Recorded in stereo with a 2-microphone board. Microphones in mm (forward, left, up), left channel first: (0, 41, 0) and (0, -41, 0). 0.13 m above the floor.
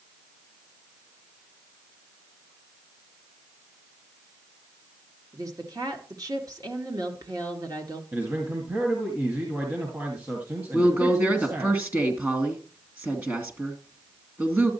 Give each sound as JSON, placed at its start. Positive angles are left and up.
{"t": 5.3, "sound": "a woman speaking", "side_deg": -50, "distance_m": 2.0}
{"t": 8.1, "sound": "a man speaking", "side_deg": -30, "distance_m": 2.5}
{"t": 10.7, "sound": "a woman speaking", "side_deg": -20, "distance_m": 2.5}